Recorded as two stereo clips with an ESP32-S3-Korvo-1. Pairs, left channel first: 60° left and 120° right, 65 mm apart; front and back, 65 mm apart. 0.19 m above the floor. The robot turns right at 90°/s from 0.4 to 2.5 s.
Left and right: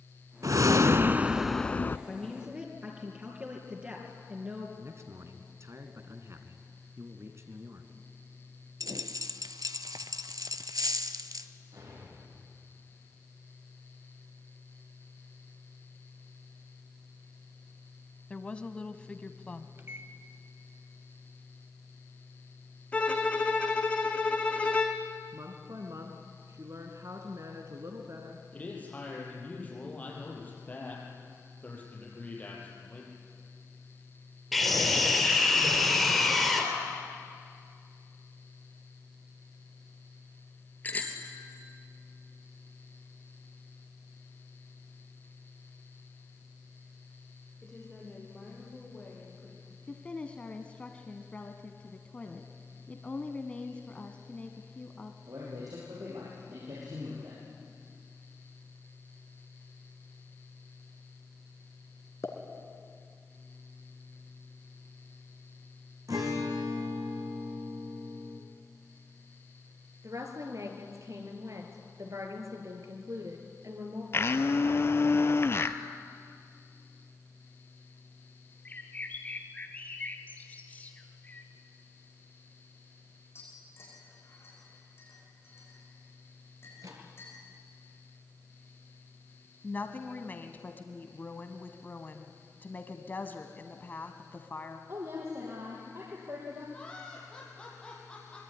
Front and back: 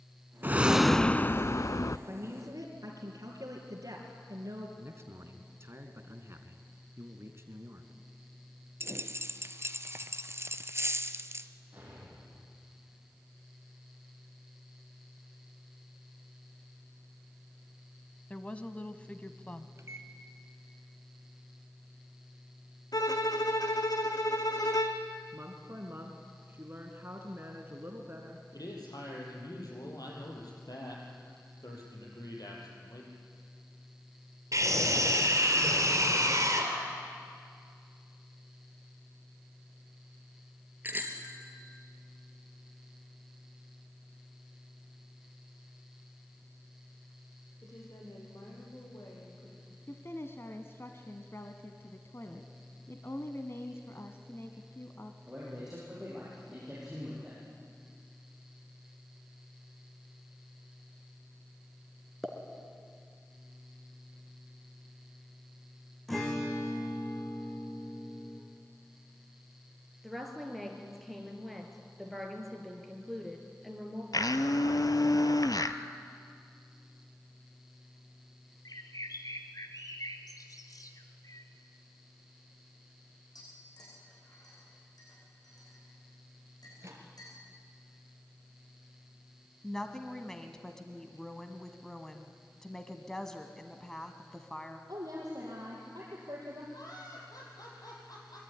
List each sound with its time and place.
0.4 s a whoosh: 125° right, 0.6 m; by 2.0 s 10° left, 0.6 m
2.1 s a woman speaking: 140° left, 3.5 m; by 4.7 s straight behind, 3.5 m
4.8 s a man speaking: 145° right, 2 m
8.8 s a dropped coin: 130° right, 0.9 m
11.7 s an explosion: 120° right, 8.5 m
18.3 s a woman speaking: 20° left, 1.1 m
19.8 s a microwave: 160° right, 1.9 m
22.9 s a violin: 10° right, 2 m
25.3 s a woman speaking: 135° right, 1.9 m
28.5 s a man speaking: 5° right, 6 m
34.5 s a scream: 150° left, 3.5 m
40.8 s a bicycle bell: 120° left, 3 m
47.6 s a woman speaking: 25° right, 8.5 m
49.9 s a woman speaking: straight ahead, 1.2 m
55.3 s a man speaking: 100° right, 7.5 m
62.2 s a pop: 85° left, 2.5 m
66.1 s a guitar: 90° right, 4.5 m
70.0 s a woman speaking: 90° right, 4 m
74.1 s a blender: 10° left, 1.0 m
78.7 s a bird: 5° right, 2.0 m
83.3 s tapping: 10° left, 9.5 m
86.6 s a microwave: 140° right, 3.5 m
89.6 s a woman speaking: 75° left, 1.4 m
94.9 s a woman speaking: 150° right, 5.5 m
96.7 s laughter: 15° right, 7 m